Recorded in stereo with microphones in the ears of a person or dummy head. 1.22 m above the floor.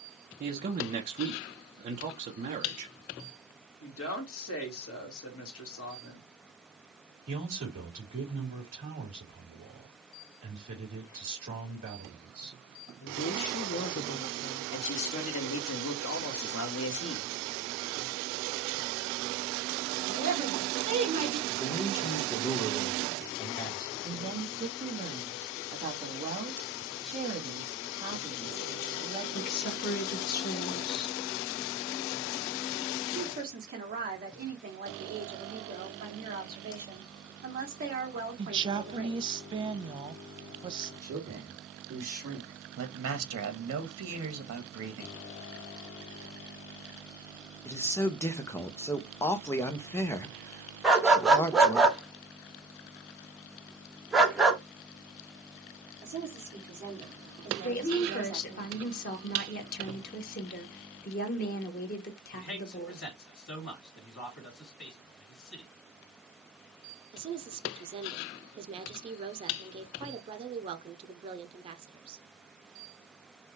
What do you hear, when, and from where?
0.4 s a man speaking: 30° right (ahead or behind), 0.8 m
3.8 s a woman speaking: 75° left (ahead or behind), 1.7 m
7.3 s a man speaking: 30° right (ahead or behind), 3 m
13.0 s a woman speaking: 55° left (ahead or behind), 0.6 m
14.7 s a man speaking: 80° left, 1.3 m
20.1 s a woman speaking: 35° right (ahead or behind), 2.5 m
21.5 s a man speaking: 25° left (ahead or behind), 1.0 m
24.0 s a woman speaking: 25° right (ahead or behind), 1.3 m
29.3 s a woman speaking: 55° left (ahead or behind), 1.3 m
33.1 s a woman speaking: 35° right (ahead or behind), 2 m
38.4 s a woman speaking: 25° right (ahead or behind), 0.6 m
41.0 s a man speaking: 25° right (ahead or behind), 2 m
42.8 s a man speaking: 70° right (ahead or behind), 1.2 m
47.6 s a man speaking: 20° left (ahead or behind), 0.6 m
50.8 s a dog barking: centre (ahead or behind), 0.8 m
56.0 s a woman speaking: 30° right (ahead or behind), 2 m
57.6 s a woman speaking: 50° left (ahead or behind), 1.3 m
62.3 s a man speaking: 85° left, 2 m
67.1 s a woman speaking: 30° right (ahead or behind), 0.6 m